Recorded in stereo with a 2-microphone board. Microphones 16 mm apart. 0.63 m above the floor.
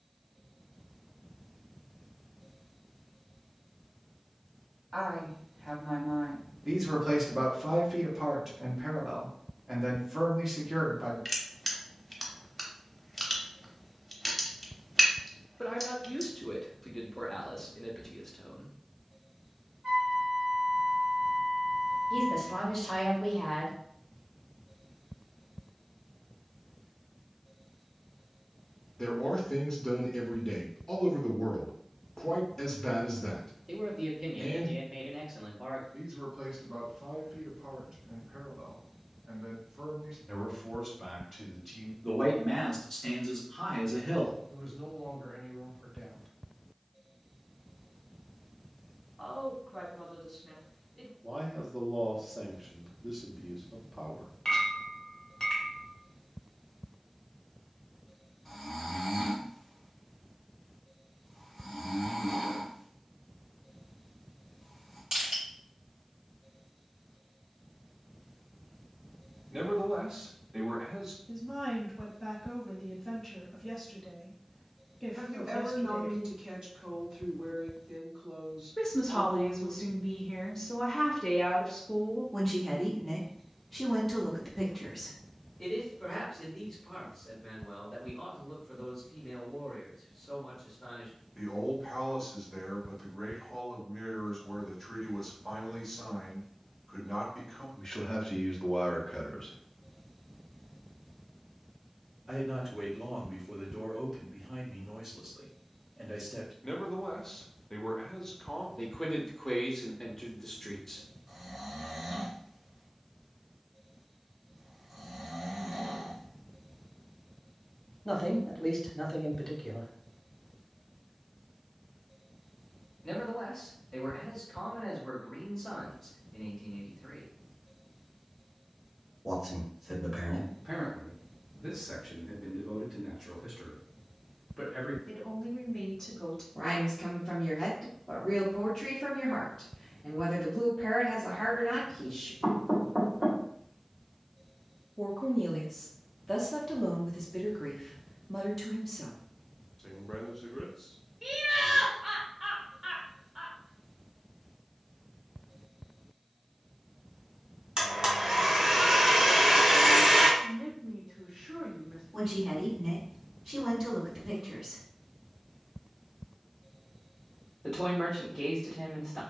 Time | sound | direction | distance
4.9 | a woman speaking | 20° left (ahead or behind) | 1.0 m
6.7 | a man speaking | 10° right (ahead or behind) | 0.9 m
11.2 | crushing | 5° right (ahead or behind) | 0.5 m
15.6 | a man speaking | 25° left (ahead or behind) | 0.6 m
19.8 | a flute | 75° right (ahead or behind) | 1.4 m
22.1 | a woman speaking | 20° left (ahead or behind) | 1.1 m
29.0 | a man speaking | 25° left (ahead or behind) | 0.5 m
33.7 | a man speaking | 30° right (ahead or behind) | 0.8 m
35.9 | a man speaking | 50° right (ahead or behind) | 1.1 m
40.3 | a man speaking | 10° right (ahead or behind) | 0.8 m
42.0 | a man speaking | 15° left (ahead or behind) | 0.8 m
44.5 | a man speaking | 10° left (ahead or behind) | 0.9 m
49.2 | a woman speaking | 5° left (ahead or behind) | 0.8 m
51.2 | a man speaking | centre (ahead or behind) | 0.6 m
54.5 | a clink | 45° left (ahead or behind) | 0.6 m
58.5 | snoring | 15° left (ahead or behind) | 1.4 m
65.1 | crushing | 35° right (ahead or behind) | 1.5 m
69.5 | a man speaking | 30° right (ahead or behind) | 1.3 m
71.3 | a woman speaking | 20° left (ahead or behind) | 1.2 m
75.1 | a woman speaking | 55° right (ahead or behind) | 1.3 m
78.8 | a woman speaking | 30° left (ahead or behind) | 0.6 m
82.3 | a woman speaking | 10° left (ahead or behind) | 0.7 m
85.6 | a man speaking | 20° left (ahead or behind) | 1.0 m
91.3 | a man speaking | 15° left (ahead or behind) | 1.2 m
97.8 | a man speaking | 45° left (ahead or behind) | 0.8 m
102.3 | a man speaking | 10° right (ahead or behind) | 1.0 m
106.6 | a man speaking | 30° left (ahead or behind) | 0.6 m
108.8 | a man speaking | 20° left (ahead or behind) | 0.6 m
111.3 | snoring | 35° right (ahead or behind) | 1.0 m
118.0 | a man speaking | 20° left (ahead or behind) | 0.8 m
123.0 | a man speaking | 30° left (ahead or behind) | 1.0 m
129.2 | a man speaking | 25° right (ahead or behind) | 1.0 m
130.6 | a man speaking | 20° right (ahead or behind) | 0.9 m
135.1 | a woman speaking | 35° left (ahead or behind) | 1.5 m
136.6 | a woman speaking | 5° left (ahead or behind) | 0.9 m
142.4 | knocking | 35° right (ahead or behind) | 1.1 m
145.0 | a woman speaking | centre (ahead or behind) | 0.6 m
149.8 | a man speaking | 20° left (ahead or behind) | 0.5 m
151.2 | laughter | 20° right (ahead or behind) | 0.6 m
157.8 | a blender | 40° right (ahead or behind) | 0.7 m
160.4 | a woman speaking | 35° right (ahead or behind) | 1.4 m
162.1 | a woman speaking | 25° right (ahead or behind) | 1.8 m
167.6 | a woman speaking | 10° left (ahead or behind) | 1.4 m